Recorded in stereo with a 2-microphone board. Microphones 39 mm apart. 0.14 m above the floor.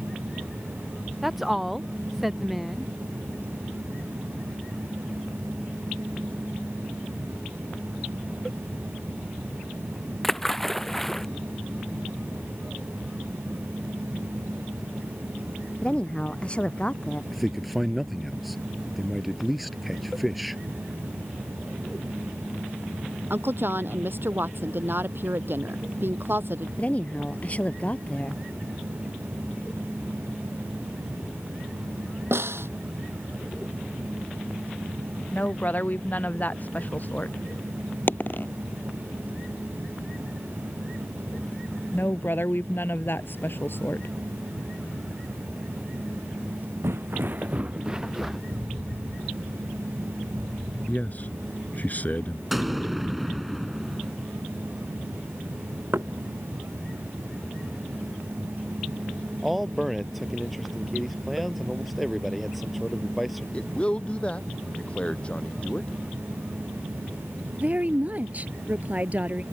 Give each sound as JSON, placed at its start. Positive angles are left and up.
{"t": 1.2, "sound": "a woman speaking", "side_deg": -5}
{"t": 10.2, "sound": "a splash", "side_deg": 5}
{"t": 15.8, "sound": "a woman speaking", "side_deg": 25}
{"t": 17.3, "sound": "a man speaking", "side_deg": 0}
{"t": 23.3, "sound": "a woman speaking", "side_deg": -60}
{"t": 26.8, "sound": "a woman speaking", "side_deg": 35}
{"t": 32.3, "sound": "a snare drum", "side_deg": -75}
{"t": 35.3, "sound": "a woman speaking", "side_deg": 40}
{"t": 38.1, "sound": "a dropped coin", "side_deg": 50}
{"t": 41.9, "sound": "a woman speaking", "side_deg": 60}
{"t": 46.8, "sound": "footsteps", "side_deg": -85}
{"t": 48.5, "sound": "an explosion", "side_deg": -15}
{"t": 50.9, "sound": "a man speaking", "side_deg": 40}
{"t": 52.5, "sound": "an explosion", "side_deg": 0}
{"t": 55.9, "sound": "knocking", "side_deg": -70}
{"t": 59.4, "sound": "a man speaking", "side_deg": -5}
{"t": 63.5, "sound": "a man speaking", "side_deg": 25}
{"t": 67.5, "sound": "a woman speaking", "side_deg": -35}